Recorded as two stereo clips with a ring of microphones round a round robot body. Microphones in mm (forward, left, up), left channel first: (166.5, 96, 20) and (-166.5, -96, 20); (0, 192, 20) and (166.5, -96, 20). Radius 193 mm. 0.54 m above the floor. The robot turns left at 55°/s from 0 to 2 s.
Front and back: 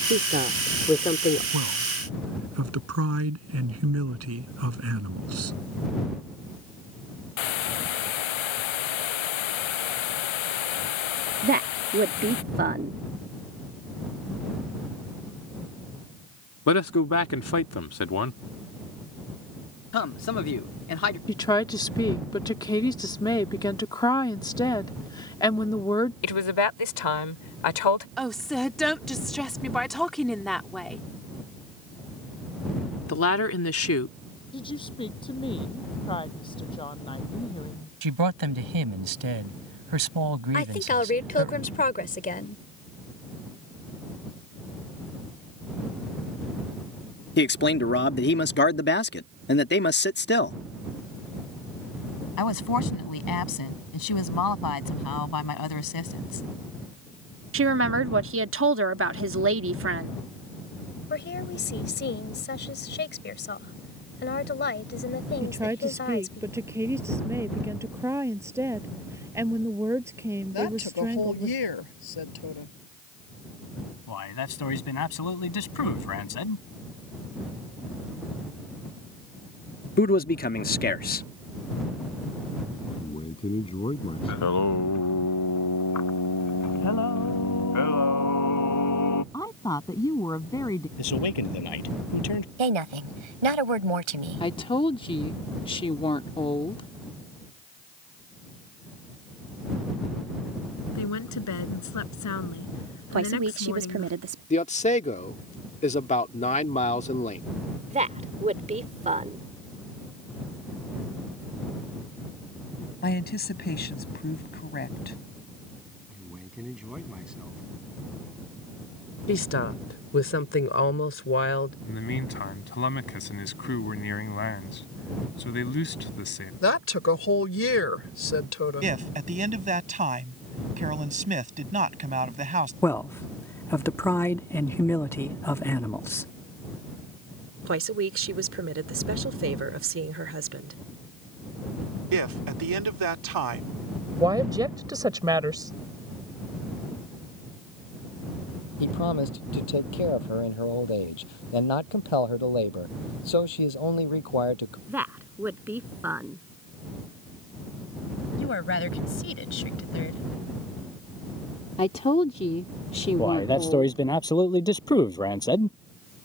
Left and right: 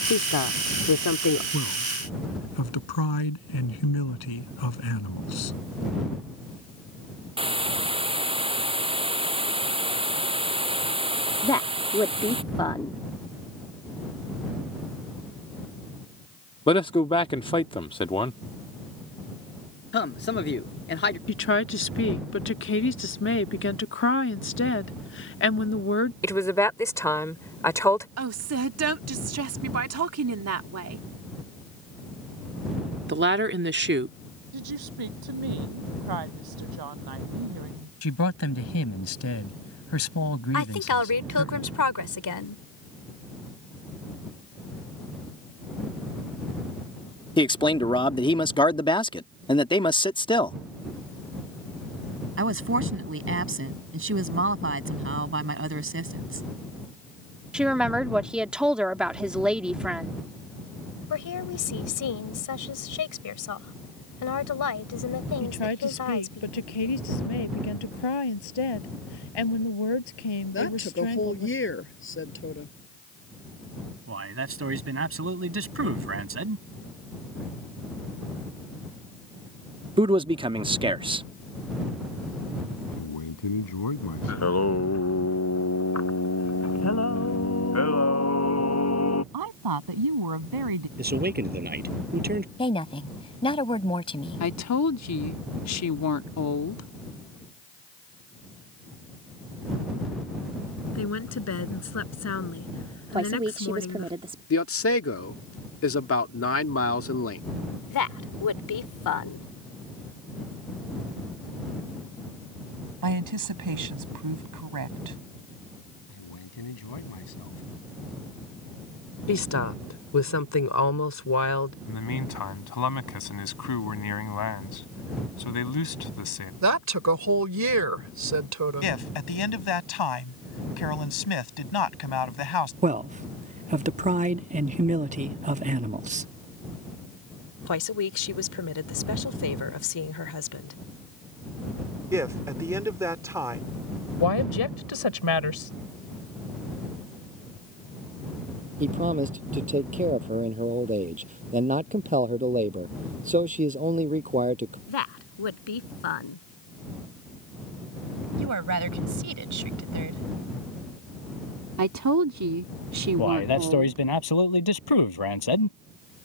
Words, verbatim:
Please stop. There's something else. Of the pride and humility of animals. That would be fun. Let us go back and fight them, said one. Come, some of you, and hide your... He tried to speak, but to Katie's dismay began to cry instead. And when the word... It was about this time I told... Oh, sir, don't distress me by talking in that way. The ladder in the chute. Did you speak to me? Cried Mister John Knight. She brought them to him instead. Her small grievances. I think I'll read Pilgrim's Progress again. He explained to Rob that he must guard the basket, and that they must sit still. I was fortunately absent, and she was mollified somehow by my other assistants. She remembered what he had told her about his lady friend. For here we see scenes such as Shakespeare saw, and our delight is in the things that his eyes speak. He tried to speak, but to Katie's dismay began to cry instead. And when the words came, that they were took a whole year, said Tota. Why, that story's been absolutely disproved, Rand said. Food was becoming scarce. I went and enjoyed myself. Hello. Hello. Hello. I thought that you were a very... This awakened the knight, who turned... Say nothing. Not a word more to me. I told you she weren't old. They went to bed and slept soundly. Twice a week she was permitted this. The Otsego is about nine miles in length. That would be fun. My anticipations proved correct. I went and enjoyed myself. He stopped, with something almost wild. In the meantime, Telemachus and his crew were nearing lands, so they loosed the sail. That took a whole year, said Tota. If, at the end of that time, Carolyn Smith did not come out of the house. twelve. Of the pride and humility of animals. Twice a week she was permitted the special favor of seeing her husband. If, at the end of that time... Why object to such matters? He promised to take care of her in her old age, and not compel her to labor, so she is only required to... That would be fun. You are rather conceited, shrieked a third. I told you she Why, that old. Story's been absolutely disproved, Rand said.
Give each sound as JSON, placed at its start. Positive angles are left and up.
{"t": 0.1, "sound": "a woman speaking", "azimuth_deg": 160}
{"t": 1.5, "sound": "a man speaking", "azimuth_deg": 180}
{"t": 7.4, "sound": "a hiss", "azimuth_deg": 15}
{"t": 11.4, "sound": "a woman speaking", "azimuth_deg": -175}
{"t": 16.7, "sound": "a man speaking", "azimuth_deg": 55}
{"t": 19.9, "sound": "a man speaking", "azimuth_deg": 70}
{"t": 21.3, "sound": "a woman speaking", "azimuth_deg": 105}
{"t": 26.2, "sound": "a woman speaking", "azimuth_deg": 40}
{"t": 28.2, "sound": "a woman speaking", "azimuth_deg": -60}
{"t": 33.1, "sound": "a woman speaking", "azimuth_deg": -15}
{"t": 34.5, "sound": "a woman speaking", "azimuth_deg": -50}
{"t": 38.0, "sound": "a man speaking", "azimuth_deg": 175}
{"t": 40.5, "sound": "a woman speaking", "azimuth_deg": 100}
{"t": 47.4, "sound": "a man speaking", "azimuth_deg": 60}
{"t": 52.4, "sound": "a woman speaking", "azimuth_deg": -10}
{"t": 57.5, "sound": "a woman speaking", "azimuth_deg": -145}
{"t": 61.1, "sound": "a woman speaking", "azimuth_deg": 95}
{"t": 65.4, "sound": "a woman speaking", "azimuth_deg": 125}
{"t": 70.5, "sound": "a woman speaking", "azimuth_deg": 65}
{"t": 74.1, "sound": "a man speaking", "azimuth_deg": -10}
{"t": 80.0, "sound": "a man speaking", "azimuth_deg": -5}
{"t": 82.9, "sound": "a man speaking", "azimuth_deg": 105}
{"t": 84.3, "sound": "singing", "azimuth_deg": 75}
{"t": 89.3, "sound": "a woman speaking", "azimuth_deg": -50}
{"t": 91.0, "sound": "a man speaking", "azimuth_deg": 0}
{"t": 92.6, "sound": "a woman speaking", "azimuth_deg": -165}
{"t": 94.4, "sound": "a woman speaking", "azimuth_deg": 105}
{"t": 101.0, "sound": "a woman speaking", "azimuth_deg": 75}
{"t": 103.1, "sound": "a woman speaking", "azimuth_deg": -130}
{"t": 104.5, "sound": "a man speaking", "azimuth_deg": 95}
{"t": 107.9, "sound": "a woman speaking", "azimuth_deg": 140}
{"t": 113.0, "sound": "a woman speaking", "azimuth_deg": -35}
{"t": 116.1, "sound": "a man speaking", "azimuth_deg": 120}
{"t": 119.3, "sound": "a woman speaking", "azimuth_deg": 90}
{"t": 121.8, "sound": "a man speaking", "azimuth_deg": 95}
{"t": 126.6, "sound": "a woman speaking", "azimuth_deg": -25}
{"t": 128.8, "sound": "a man speaking", "azimuth_deg": 140}
{"t": 132.8, "sound": "a man speaking", "azimuth_deg": -45}
{"t": 137.7, "sound": "a woman speaking", "azimuth_deg": 155}
{"t": 142.1, "sound": "a man speaking", "azimuth_deg": -140}
{"t": 144.2, "sound": "a woman speaking", "azimuth_deg": 130}
{"t": 148.8, "sound": "a man speaking", "azimuth_deg": 10}
{"t": 154.9, "sound": "a woman speaking", "azimuth_deg": 125}
{"t": 158.4, "sound": "a woman speaking", "azimuth_deg": -30}
{"t": 161.8, "sound": "a woman speaking", "azimuth_deg": -40}
{"t": 163.2, "sound": "a man speaking", "azimuth_deg": 110}